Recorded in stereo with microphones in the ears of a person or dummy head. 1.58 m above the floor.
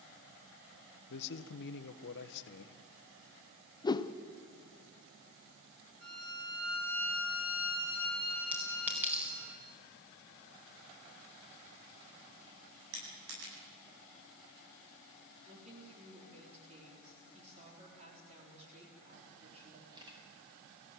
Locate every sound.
1.1 s a man speaking: 55° left (ahead or behind), 1.3 m
3.8 s a whoosh: 25° left (ahead or behind), 0.7 m
6.0 s a violin: 70° right (ahead or behind), 6.5 m
8.5 s a clink: 10° right (ahead or behind), 4 m
12.9 s crushing: 65° right (ahead or behind), 8.5 m
15.4 s a woman speaking: 35° right (ahead or behind), 4.5 m
19.9 s a camera shutter: 25° right (ahead or behind), 5 m